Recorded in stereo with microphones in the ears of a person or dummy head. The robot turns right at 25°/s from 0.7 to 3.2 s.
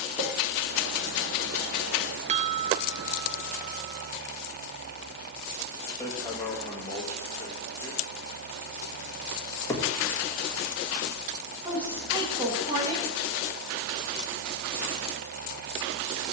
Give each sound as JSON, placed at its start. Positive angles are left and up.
{"t": 0.2, "sound": "a clink", "side_deg": 0, "distance_m": 3.5}
{"t": 2.3, "sound": "a chime", "side_deg": -30, "distance_m": 0.5}
{"t": 6.0, "sound": "hammering", "side_deg": 10, "distance_m": 1.8}
{"t": 11.6, "sound": "a woman speaking", "side_deg": -25, "distance_m": 2.0}